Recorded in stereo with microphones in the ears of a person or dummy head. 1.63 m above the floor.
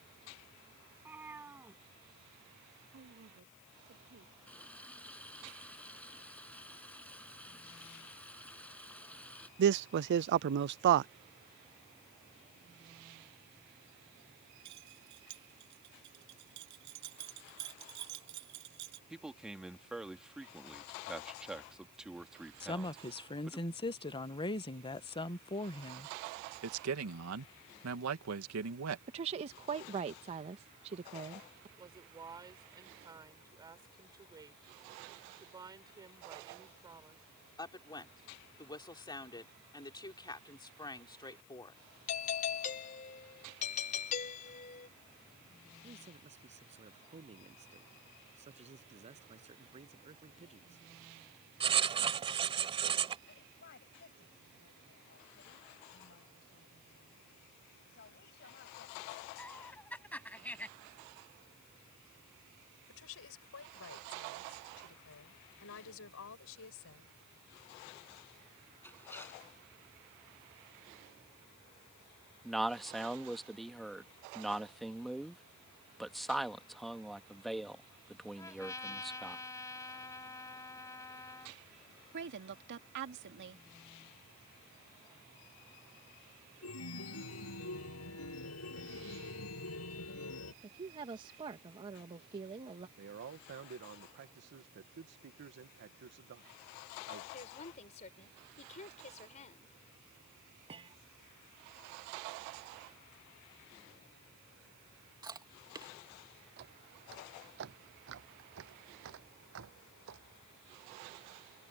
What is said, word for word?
This was his uppermost thought. People came in fairly frequently to cash checks of two or three pounds. Some of his friends insisted on raising that sum for him. It's getting on, and I'm likewise getting wet. Patricia is quite right, Silas, she declared. Was it wise and kind to ask him to wait, to bind him by any promise? Up it went. The whistle sounded, and the two captains sprang straight for it. He said it must be some sort of homing instinct, such as is possessed by certain breeds of earthly pigeons. Patricia is quite right, Silas, she declared, and I deserve all that she has said. Not a sound was to be heard, not a thing moved, but silence hung like a veil between the earth and the sky. Raven looked up absently. If you have a spark of honorable feeling, they are all founded on the practices that good speakers and actors adopt. There's one thing certain: he can't kiss her hand.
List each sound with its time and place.
0.9 s a cat meowing: 10° right (ahead or behind)
2.9 s a woman speaking: 55° right (ahead or behind)
4.5 s a running tap: 10° left (ahead or behind)
9.6 s a man speaking: 55° right (ahead or behind)
14.7 s keys jangling: 65° right (ahead or behind)
19.1 s a man speaking: 5° right (ahead or behind)
22.6 s a woman speaking: 25° left (ahead or behind)
26.6 s a man speaking: 80° right
29.1 s a woman speaking: 35° right (ahead or behind)
31.8 s a woman speaking: 20° right (ahead or behind)
37.6 s a woman speaking: 25° left (ahead or behind)
42.1 s a doorbell: 45° left (ahead or behind)
45.8 s a man speaking: 35° right (ahead or behind)
51.6 s writing: 25° right (ahead or behind)
53.3 s a woman speaking: 55° left (ahead or behind)
59.4 s laughter: 10° left (ahead or behind)
62.9 s a woman speaking: 75° left (ahead or behind)
68.8 s a zipper: 15° left (ahead or behind)
72.4 s a man speaking: centre (ahead or behind)
78.4 s a trumpet: 15° left (ahead or behind)
82.1 s a woman speaking: 60° right (ahead or behind)
86.6 s a chime: 80° left
90.6 s a woman speaking: 30° right (ahead or behind)
93.0 s a man speaking: 60° right (ahead or behind)
97.3 s a woman speaking: 40° left (ahead or behind)
100.7 s a thud: 25° right (ahead or behind)
105.2 s chewing: 20° right (ahead or behind)
106.6 s footsteps: 60° right (ahead or behind); by 110.4 s 75° right (ahead or behind)